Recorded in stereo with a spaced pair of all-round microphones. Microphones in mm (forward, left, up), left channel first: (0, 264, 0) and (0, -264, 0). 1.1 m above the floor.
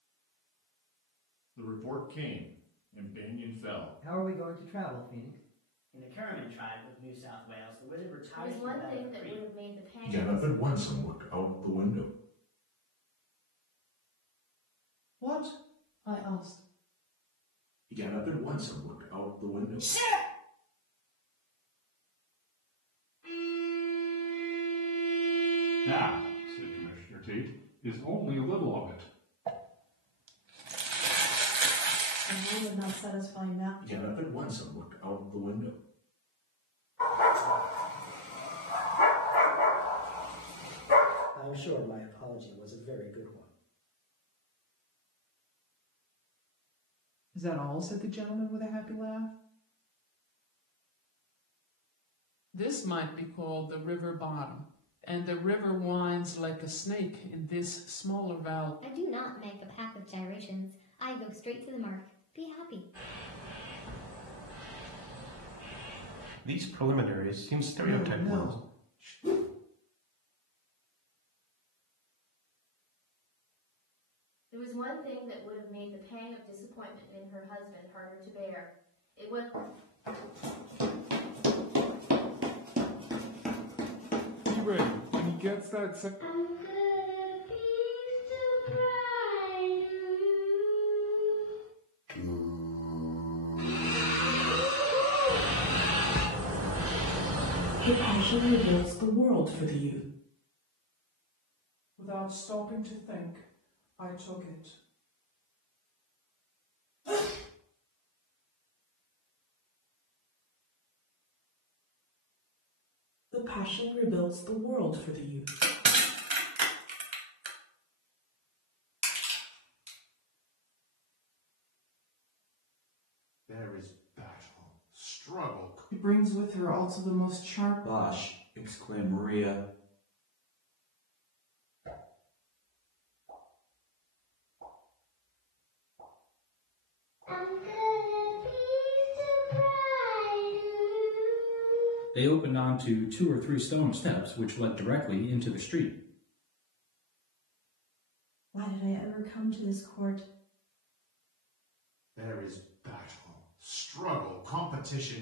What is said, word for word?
The report came, and Banyan fell. How are we going to travel, Phoenix? In the Caraman tribe of New South Wales, the wizard retired. There's one thing that would have made the pancakes. Jonathan Winsome looked out the window. What? I asked. Jonathan Winsome looked out the window. Shit! Now, said Commissioner Tate, is only a little of it. And more not satisfying that. Jonathan Winsome looked out the window. I'm sure my apology was a very good one. Is that all? Said the gentleman with a happy laugh. This might be called the river bottom, and the river winds like a snake in this smaller valley. I do not make a path of gyrations. I go straight to the mark. Be happy. These preliminaries seem stereotyped ones. No, no. There was one thing that would have made the pang of disappointment in her husband harder to bear. It was... Be ready. When he gets that... Se I'm gonna be surprised. He partially rebuilds the world for the youth. Without stopping to think, I took it. The passion rebuilds the world for the youth. There is battle, struggle. It brings with her also the most sharp... Bosh, exclaimed Maria. They opened onto two or three stone steps which led directly into the street. Why did I ever come to this court? There is battle, struggle, competition.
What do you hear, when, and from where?
1.6 s a man speaking: 40° left (ahead or behind), 1.4 m
4.0 s a man speaking: 20° left (ahead or behind), 0.9 m
5.9 s a man speaking: 30° left (ahead or behind), 2 m
8.4 s a woman speaking: 75° left (ahead or behind), 1.6 m
10.0 s a man speaking: 65° left (ahead or behind), 2.5 m
15.2 s a woman speaking: 70° left (ahead or behind), 1.6 m
17.9 s a man speaking: 25° right (ahead or behind), 2.5 m
19.8 s a shout: 55° left (ahead or behind), 2.5 m
23.2 s a violin: 50° left (ahead or behind), 2.5 m
25.9 s a man speaking: 25° left (ahead or behind), 2 m
29.5 s crumpling: 60° right (ahead or behind), 0.5 m
32.3 s a woman speaking: 55° right (ahead or behind), 2 m
33.8 s a man speaking: 70° left (ahead or behind), 1.5 m
37.0 s a dog barking: 70° left (ahead or behind), 2 m
41.4 s a man speaking: 25° left (ahead or behind), 1.2 m
47.4 s a woman speaking: centre (ahead or behind), 0.6 m
52.5 s a woman speaking: 70° left (ahead or behind), 0.7 m
58.8 s a woman speaking: 15° left (ahead or behind), 0.6 m
62.9 s a bird: 25° right (ahead or behind), 1.8 m
66.5 s a man speaking: 50° right (ahead or behind), 0.6 m
67.8 s a man speaking: centre (ahead or behind), 1.5 m
69.2 s a whoosh: 15° left (ahead or behind), 1.2 m
74.5 s a woman speaking: 75° left (ahead or behind), 2 m
79.5 s running footsteps: 60° right (ahead or behind), 2 m; by 85.5 s 40° left (ahead or behind), 1.6 m
84.5 s a man speaking: 5° right (ahead or behind), 0.5 m
86.2 s singing: 25° left (ahead or behind), 0.6 m
92.1 s singing: 55° left (ahead or behind), 0.9 m
93.6 s a splash: 35° right (ahead or behind), 2.5 m
95.3 s a bird: 25° right (ahead or behind), 0.8 m
97.9 s a woman speaking: 40° left (ahead or behind), 1.4 m
102.0 s a woman speaking: 85° left, 1.4 m
107.1 s a sneeze: 65° left (ahead or behind), 2 m
113.3 s a woman speaking: 25° left (ahead or behind), 1.1 m
115.5 s crushing: 60° right (ahead or behind), 0.8 m
119.0 s crushing: 15° right (ahead or behind), 1.3 m
123.5 s a man speaking: 55° left (ahead or behind), 2 m
125.9 s a woman speaking: 45° left (ahead or behind), 1.1 m
127.8 s a man speaking: 20° left (ahead or behind), 1.0 m
131.8 s a pop: 30° right (ahead or behind), 2.5 m
137.3 s singing: 65° left (ahead or behind), 2.5 m
142.2 s a man speaking: 25° left (ahead or behind), 0.6 m
148.5 s a woman speaking: 55° left (ahead or behind), 1.0 m
152.2 s a man speaking: 40° right (ahead or behind), 2.0 m